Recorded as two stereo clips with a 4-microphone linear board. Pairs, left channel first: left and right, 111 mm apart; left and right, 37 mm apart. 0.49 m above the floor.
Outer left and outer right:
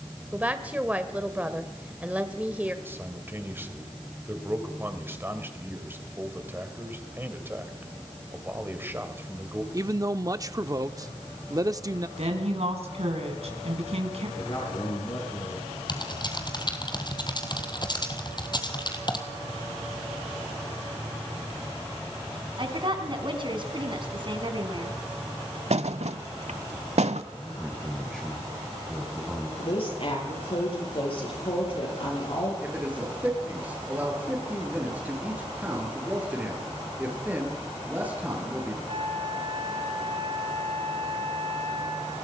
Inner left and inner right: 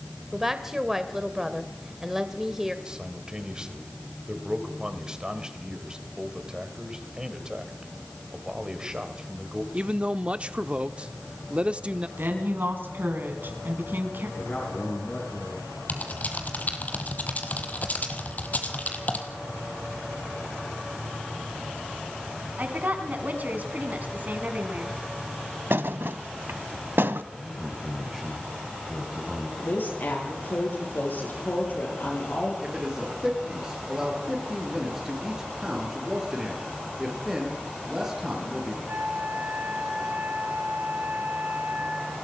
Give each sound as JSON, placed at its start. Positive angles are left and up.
{"t": 0.3, "sound": "a woman speaking", "side_deg": -10, "distance_m": 1.5}
{"t": 2.9, "sound": "a man speaking", "side_deg": -20, "distance_m": 2.5}
{"t": 9.7, "sound": "a man speaking", "side_deg": -30, "distance_m": 0.9}
{"t": 12.2, "sound": "a woman speaking", "side_deg": -65, "distance_m": 5.0}
{"t": 14.4, "sound": "a man speaking", "side_deg": 50, "distance_m": 7.0}
{"t": 15.9, "sound": "typing on a keyboard", "side_deg": 40, "distance_m": 2.5}
{"t": 22.6, "sound": "a woman speaking", "side_deg": -45, "distance_m": 4.0}
{"t": 25.7, "sound": "a thud", "side_deg": -75, "distance_m": 0.9}
{"t": 27.3, "sound": "a man speaking", "side_deg": 5, "distance_m": 5.0}
{"t": 29.6, "sound": "a woman speaking", "side_deg": 55, "distance_m": 9.5}
{"t": 32.6, "sound": "a man speaking", "side_deg": -15, "distance_m": 8.0}
{"t": 38.9, "sound": "a flute", "side_deg": -70, "distance_m": 6.0}